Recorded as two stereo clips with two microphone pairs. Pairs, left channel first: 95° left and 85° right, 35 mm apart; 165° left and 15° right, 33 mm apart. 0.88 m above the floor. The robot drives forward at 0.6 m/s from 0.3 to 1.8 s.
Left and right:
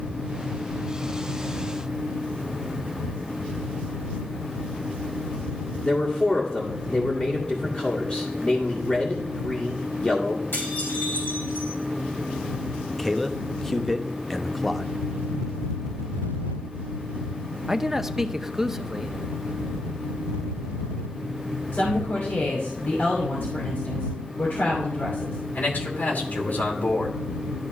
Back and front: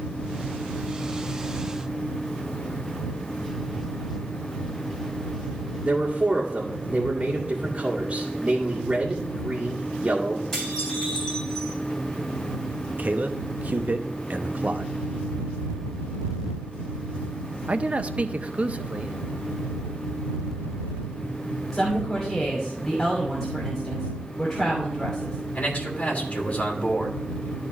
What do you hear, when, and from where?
5.8 s a man speaking: 35° left, 2 m
10.5 s dishes clattering: 90° left, 4 m
12.9 s a man speaking: 10° left, 0.8 m
17.7 s a man speaking: 15° right, 0.5 m
21.7 s a woman speaking: 85° left, 2.5 m
25.6 s a man speaking: 120° left, 2.5 m